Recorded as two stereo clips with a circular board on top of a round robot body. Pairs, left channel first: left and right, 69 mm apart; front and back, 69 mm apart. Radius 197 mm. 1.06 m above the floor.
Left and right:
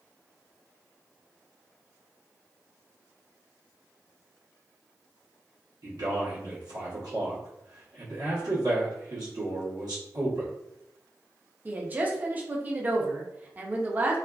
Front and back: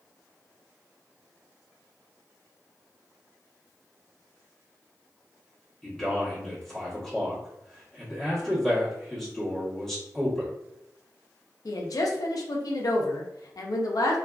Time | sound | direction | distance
5.8 | a man speaking | 85° right | 1.0 m
11.7 | a woman speaking | 25° right | 0.6 m